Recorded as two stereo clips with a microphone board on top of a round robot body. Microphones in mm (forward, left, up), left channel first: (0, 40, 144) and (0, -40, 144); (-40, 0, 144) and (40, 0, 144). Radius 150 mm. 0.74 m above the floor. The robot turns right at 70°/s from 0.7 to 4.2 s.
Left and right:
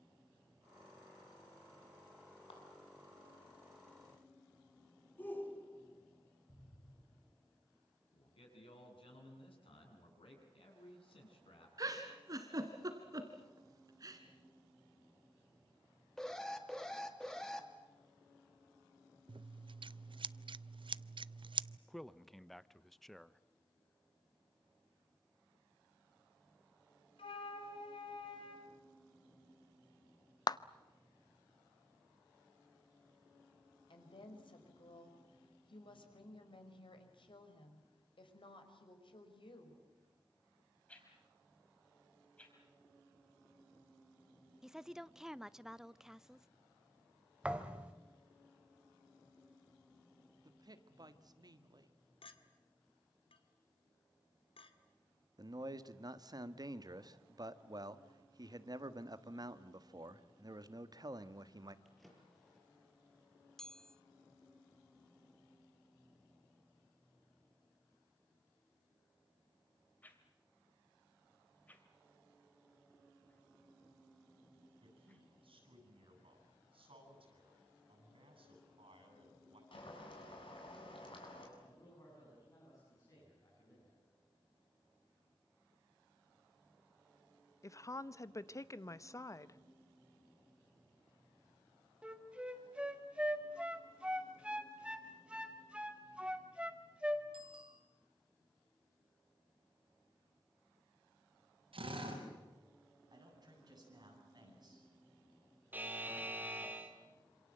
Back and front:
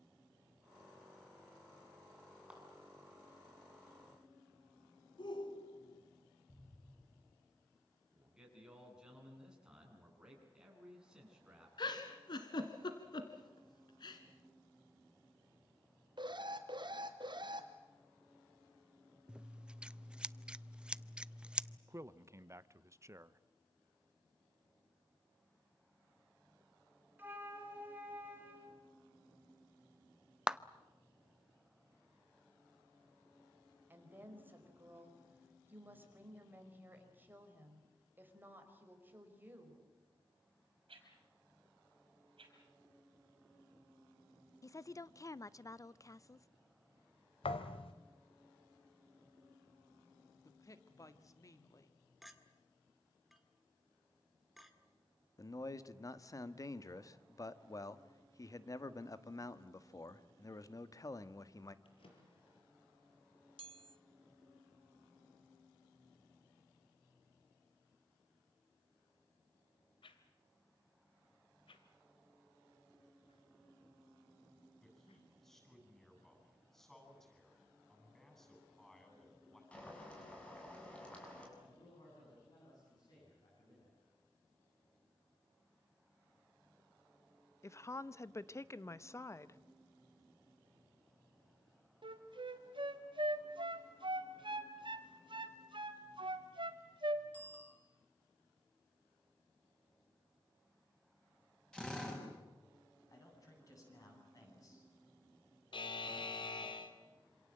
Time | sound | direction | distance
2.5 | a clap | 80° left | 7 m
5.2 | a shout | 160° left | 3 m
6.5 | an explosion | 140° left | 3 m
8.1 | a man speaking | 85° left | 7.5 m
11.8 | a giggle | 140° right | 1.9 m
16.2 | an alarm | 5° left | 2.5 m
19.3 | scissors | 75° right | 0.5 m
21.9 | a man speaking | 5° left | 1.1 m
27.2 | a flute | 70° left | 4 m
30.5 | a clap | 80° left | 0.9 m
33.9 | a woman speaking | 70° left | 5 m
40.9 | a whoosh | 15° left | 5 m
44.6 | a woman speaking | 170° right | 0.8 m
47.4 | a thud | 170° right | 1.5 m
50.4 | a man speaking | 130° right | 1.8 m
52.2 | a clink | 90° left | 2 m
55.4 | a man speaking | 130° right | 1.4 m
61.9 | a drawer | straight behind | 6 m
63.6 | a chime | 5° left | 0.9 m
70.0 | a whoosh | 160° left | 2 m
74.8 | a man speaking | 95° right | 8.5 m
79.7 | boiling | 105° left | 7.5 m
81.6 | a man speaking | 140° left | 8.5 m
87.6 | a woman speaking | 135° left | 1.1 m
92.0 | a flute | 15° right | 2 m
97.3 | a bicycle bell | 105° right | 5.5 m
101.7 | a drill | 100° right | 6.5 m
103.1 | a man speaking | 130° right | 9.5 m
105.7 | a buzzer | 160° right | 3 m